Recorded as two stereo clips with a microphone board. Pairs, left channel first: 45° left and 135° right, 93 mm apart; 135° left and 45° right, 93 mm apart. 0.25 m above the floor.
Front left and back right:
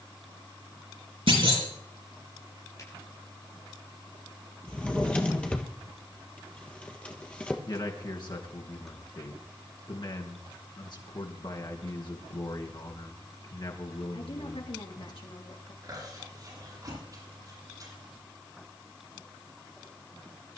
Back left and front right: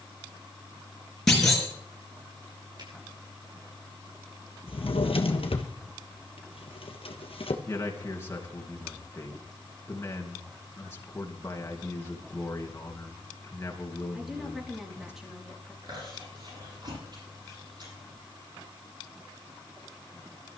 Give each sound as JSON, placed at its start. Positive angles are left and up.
{"t": 1.3, "sound": "a clunk", "azimuth_deg": -140, "distance_m": 3.5}
{"t": 2.8, "sound": "a finger snap", "azimuth_deg": -10, "distance_m": 7.5}
{"t": 4.7, "sound": "a drawer", "azimuth_deg": 120, "distance_m": 1.6}
{"t": 7.7, "sound": "a man speaking", "azimuth_deg": 75, "distance_m": 3.5}
{"t": 14.1, "sound": "a woman speaking", "azimuth_deg": 40, "distance_m": 5.0}
{"t": 15.8, "sound": "chewing", "azimuth_deg": -85, "distance_m": 8.5}